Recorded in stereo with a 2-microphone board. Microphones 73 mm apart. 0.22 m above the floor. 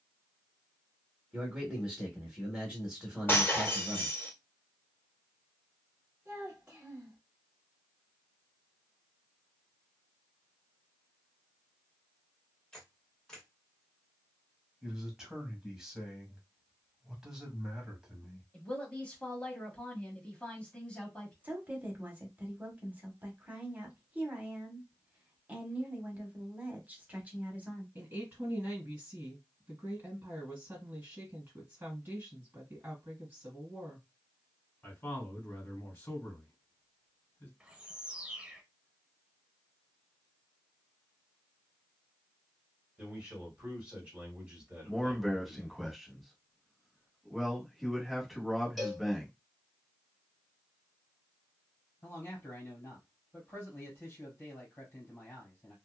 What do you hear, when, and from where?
1.3 s a man speaking: 15° right (ahead or behind), 1.0 m
3.3 s breaking glass: 30° left (ahead or behind), 1.2 m
6.2 s a child speaking: 25° right (ahead or behind), 1.1 m
12.7 s a camera shutter: 10° left (ahead or behind), 1.4 m
14.8 s a man speaking: 10° right (ahead or behind), 1.1 m
18.5 s a woman speaking: 15° left (ahead or behind), 1.2 m
21.4 s a woman speaking: 25° right (ahead or behind), 1.0 m
27.9 s a woman speaking: 25° right (ahead or behind), 1.9 m
34.8 s a man speaking: 30° left (ahead or behind), 1.6 m
37.6 s a bird: 15° right (ahead or behind), 0.7 m
43.0 s a man speaking: 15° right (ahead or behind), 1.8 m
44.9 s a man speaking: centre (ahead or behind), 1.2 m
48.8 s a cowbell: centre (ahead or behind), 1.4 m
52.0 s a man speaking: 30° left (ahead or behind), 1.6 m